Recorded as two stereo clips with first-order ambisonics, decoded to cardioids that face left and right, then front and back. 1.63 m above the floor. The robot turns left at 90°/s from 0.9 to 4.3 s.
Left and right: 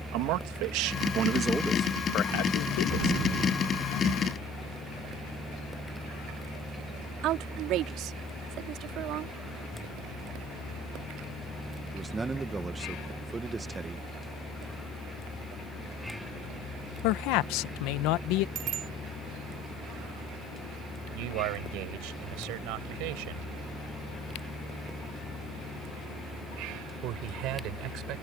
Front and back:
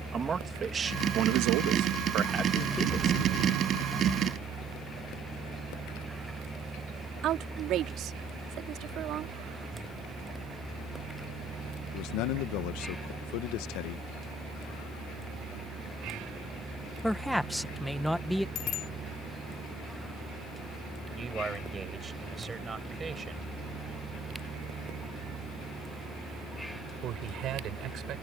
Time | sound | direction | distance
0.1 | a man speaking | 110° right | ?
2.9 | an explosion | 105° right | ?
7.2 | a woman speaking | 130° right | ?
11.9 | a man speaking | 15° right | ?
17.0 | a man speaking | 90° left | ?
18.6 | a bicycle bell | 40° right | ?
21.1 | a man speaking | 105° right | ?
27.0 | a man speaking | 130° right | ?